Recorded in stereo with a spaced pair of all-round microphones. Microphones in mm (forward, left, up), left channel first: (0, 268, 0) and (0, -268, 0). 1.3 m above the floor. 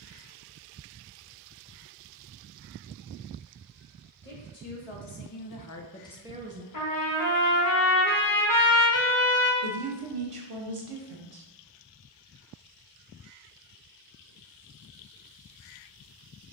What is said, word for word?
Dick, too, felt a sinking in their heart, but despair was not. The view from each one was different.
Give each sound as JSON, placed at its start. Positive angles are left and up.
{"t": 4.2, "sound": "a woman speaking", "side_deg": 75, "distance_m": 1.3}
{"t": 6.7, "sound": "a trumpet", "side_deg": 40, "distance_m": 0.7}
{"t": 9.6, "sound": "a woman speaking", "side_deg": -70, "distance_m": 0.9}